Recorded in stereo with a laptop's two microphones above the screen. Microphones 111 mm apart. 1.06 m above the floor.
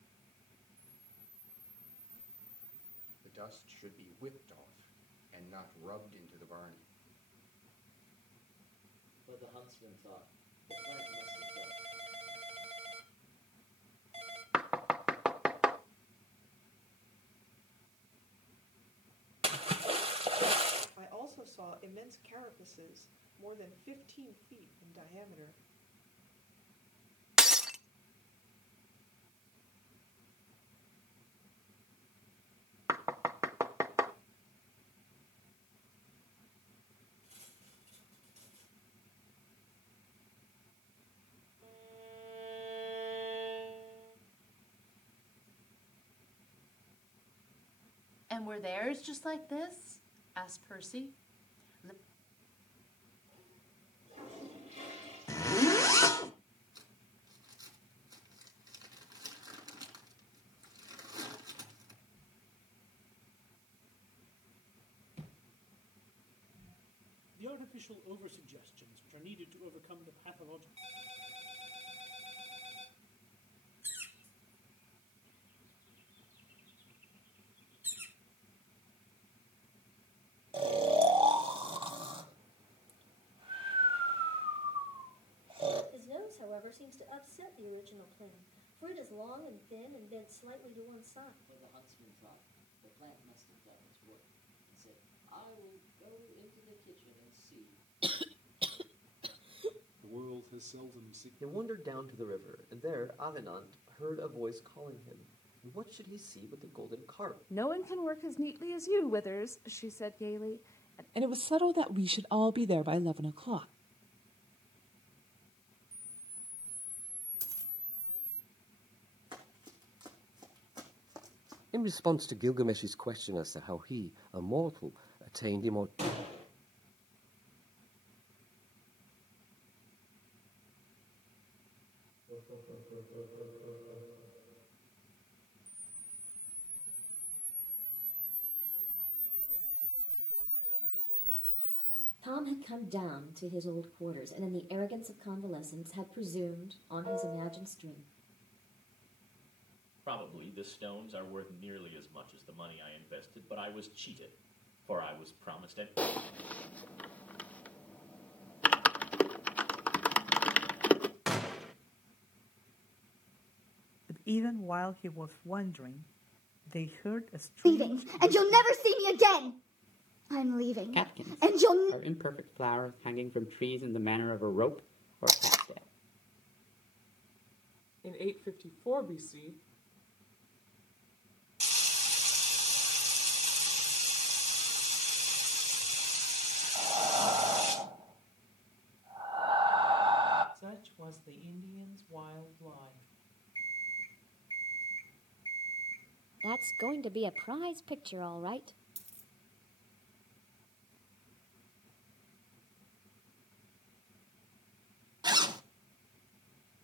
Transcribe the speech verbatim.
The dust should be whipped off and not rubbed into the barley. But the huntsman thought, the plant must have thought. I also saw immense carapaces, more than fifteen feet in diameter. And were theirs just like this? Asked Percy. The artificial oversuggestions which are needed to overcome the pathological. However, seems to upset the original plan, for it is long and thin and bent slightly to one side. But the huntsman thought the plant must have done its work, and said, I will go into the kitchen and see. The world has seldom seen. He wandered down to the river, and there Avenant heard a voice calling him. And what should he see but the golden carp? No one can work as neatly as you, Withers, she said gaily. And it was settled that we should all be there by eleven o'clock. In response to Gilgamesh's question as to how he, a mortal, attained immortality, Tom had come down to his old quarters, and in the arrogance of convalescence had presumed on his imagined strength. Probably the stones are worth nearly as much as the money I invested, but I was cheated, for I was promised an... But even while he was wondering, they heard a strange... Leaving, and you'll never see me again! I'm leaving. Catkins and you'll... are imperfect flowers hanging from trees in the manner of a rope or a capstan. In eight fifty-four B C, such was the Indian's wild life. That's going to be a prize picture, all right.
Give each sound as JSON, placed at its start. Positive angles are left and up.
{"t": 0.8, "sound": "a camera shutter", "side_deg": -70, "distance_m": 4.0}
{"t": 3.2, "sound": "a man speaking", "side_deg": -60, "distance_m": 2.5}
{"t": 9.2, "sound": "a man speaking", "side_deg": -85, "distance_m": 3.5}
{"t": 10.7, "sound": "a ringtone", "side_deg": -60, "distance_m": 2.5}
{"t": 14.5, "sound": "knocking", "side_deg": -10, "distance_m": 0.6}
{"t": 19.4, "sound": "a splash", "side_deg": -55, "distance_m": 1.3}
{"t": 21.0, "sound": "a woman speaking", "side_deg": -80, "distance_m": 2.5}
{"t": 27.4, "sound": "breaking glass", "side_deg": -5, "distance_m": 0.6}
{"t": 32.9, "sound": "knocking", "side_deg": -25, "distance_m": 0.7}
{"t": 37.2, "sound": "cutlery clinking", "side_deg": -75, "distance_m": 9.5}
{"t": 41.6, "sound": "a violin", "side_deg": -70, "distance_m": 3.0}
{"t": 48.3, "sound": "a woman speaking", "side_deg": 5, "distance_m": 2.0}
{"t": 52.0, "sound": "a toilet flushing", "side_deg": -80, "distance_m": 9.0}
{"t": 55.3, "sound": "a zipper", "side_deg": 25, "distance_m": 0.9}
{"t": 56.8, "sound": "crumpling", "side_deg": -35, "distance_m": 3.5}
{"t": 62.2, "sound": "a thud", "side_deg": -65, "distance_m": 5.5}
{"t": 67.4, "sound": "a man speaking", "side_deg": -80, "distance_m": 2.0}
{"t": 70.8, "sound": "a ringtone", "side_deg": -70, "distance_m": 6.5}
{"t": 73.8, "sound": "a bird", "side_deg": -20, "distance_m": 0.9}
{"t": 80.5, "sound": "snoring", "side_deg": -50, "distance_m": 1.7}
{"t": 85.9, "sound": "a woman speaking", "side_deg": -70, "distance_m": 4.0}
{"t": 91.4, "sound": "a man speaking", "side_deg": -80, "distance_m": 7.0}
{"t": 98.0, "sound": "a cough", "side_deg": -50, "distance_m": 0.6}
{"t": 100.0, "sound": "a man speaking", "side_deg": -80, "distance_m": 2.0}
{"t": 101.4, "sound": "a man speaking", "side_deg": -35, "distance_m": 1.5}
{"t": 107.5, "sound": "a woman speaking", "side_deg": 25, "distance_m": 0.6}
{"t": 111.2, "sound": "a woman speaking", "side_deg": -50, "distance_m": 0.6}
{"t": 115.9, "sound": "a camera shutter", "side_deg": 50, "distance_m": 0.9}
{"t": 117.4, "sound": "a dropped coin", "side_deg": -25, "distance_m": 5.0}
{"t": 119.3, "sound": "running footsteps", "side_deg": -40, "distance_m": 5.5}
{"t": 121.7, "sound": "a man speaking", "side_deg": -35, "distance_m": 0.5}
{"t": 126.0, "sound": "a gunshot", "side_deg": -80, "distance_m": 8.5}
{"t": 132.3, "sound": "laughter", "side_deg": -70, "distance_m": 9.5}
{"t": 135.7, "sound": "a camera shutter", "side_deg": -45, "distance_m": 1.4}
{"t": 142.2, "sound": "a woman speaking", "side_deg": -55, "distance_m": 2.5}
{"t": 147.0, "sound": "a piano", "side_deg": -75, "distance_m": 4.5}
{"t": 150.1, "sound": "a man speaking", "side_deg": -60, "distance_m": 4.0}
{"t": 156.0, "sound": "typing on a keyboard", "side_deg": 15, "distance_m": 0.6}
{"t": 161.3, "sound": "a gunshot", "side_deg": 0, "distance_m": 0.8}
{"t": 164.1, "sound": "a man speaking", "side_deg": 20, "distance_m": 0.6}
{"t": 167.7, "sound": "a shout", "side_deg": -25, "distance_m": 0.6}
{"t": 170.9, "sound": "a man speaking", "side_deg": 60, "distance_m": 0.9}
{"t": 175.3, "sound": "tape being pulled", "side_deg": -30, "distance_m": 0.5}
{"t": 178.0, "sound": "a woman speaking", "side_deg": 15, "distance_m": 1.3}
{"t": 181.6, "sound": "frying", "side_deg": -75, "distance_m": 3.5}
{"t": 186.8, "sound": "breathing", "side_deg": -45, "distance_m": 1.2}
{"t": 190.6, "sound": "a woman speaking", "side_deg": -80, "distance_m": 4.0}
{"t": 193.6, "sound": "an alarm clock", "side_deg": -40, "distance_m": 4.5}
{"t": 196.4, "sound": "a woman speaking", "side_deg": -45, "distance_m": 0.6}
{"t": 199.0, "sound": "a dropped coin", "side_deg": -70, "distance_m": 2.5}
{"t": 205.2, "sound": "a zipper", "side_deg": -35, "distance_m": 1.0}